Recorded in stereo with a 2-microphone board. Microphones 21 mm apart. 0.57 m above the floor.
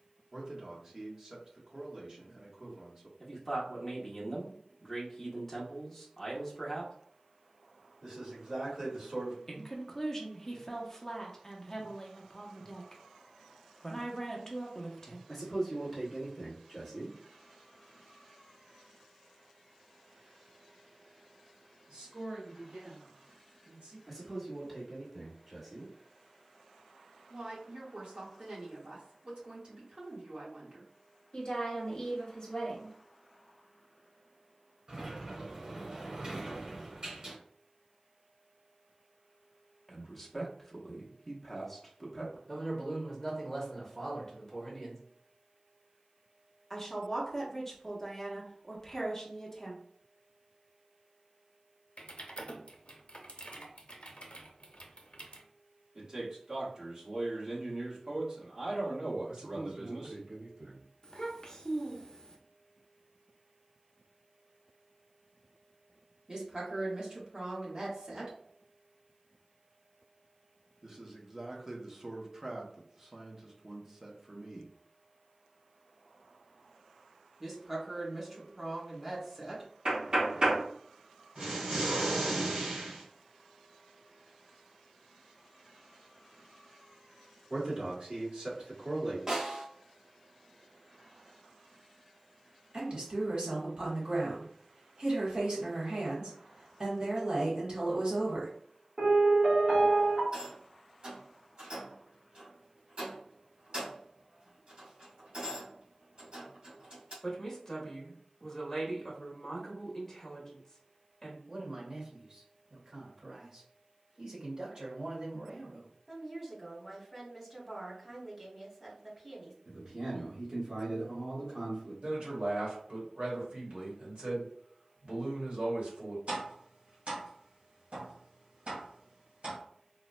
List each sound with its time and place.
0.3 s a man speaking: 30° right (ahead or behind), 1.1 m
3.2 s a man speaking: 5° left (ahead or behind), 0.8 m
8.0 s a man speaking: 30° right (ahead or behind), 1.6 m
9.5 s a woman speaking: 20° left (ahead or behind), 0.6 m
15.3 s a man speaking: centre (ahead or behind), 1.4 m
21.9 s a woman speaking: 70° right (ahead or behind), 2.0 m
24.1 s a man speaking: 10° right (ahead or behind), 1.5 m
27.3 s a woman speaking: 55° right (ahead or behind), 1.2 m
31.3 s a woman speaking: 35° left (ahead or behind), 1.3 m
34.9 s a sliding door: 40° right (ahead or behind), 1.8 m
39.9 s a man speaking: 10° left (ahead or behind), 0.8 m
42.5 s a man speaking: 5° left (ahead or behind), 0.8 m
46.7 s a woman speaking: 20° left (ahead or behind), 0.8 m
52.0 s typing on a keyboard: 60° left (ahead or behind), 0.5 m
56.0 s a man speaking: 40° right (ahead or behind), 1.3 m
59.3 s a man speaking: 50° right (ahead or behind), 2.0 m
61.0 s a child speaking: 35° left (ahead or behind), 0.7 m
66.3 s a woman speaking: 40° right (ahead or behind), 1.1 m
70.8 s a man speaking: 20° right (ahead or behind), 0.6 m
77.4 s a woman speaking: 20° right (ahead or behind), 1.6 m
79.8 s knocking: 45° right (ahead or behind), 1.2 m
81.3 s an explosion: 65° right (ahead or behind), 1.7 m
87.5 s a man speaking: 50° right (ahead or behind), 1.6 m
89.3 s a snare drum: 35° right (ahead or behind), 1.3 m
92.7 s a woman speaking: 50° right (ahead or behind), 1.2 m
99.0 s a piano: 45° right (ahead or behind), 1.3 m
100.3 s a rattle: 55° right (ahead or behind), 1.9 m
107.2 s a woman speaking: 15° left (ahead or behind), 0.9 m
111.5 s a man speaking: 40° right (ahead or behind), 1.8 m
116.1 s a woman speaking: 10° right (ahead or behind), 1.2 m
119.7 s a man speaking: 45° right (ahead or behind), 1.3 m
122.0 s a man speaking: 65° right (ahead or behind), 1.7 m
126.3 s tapping: 80° right, 1.5 m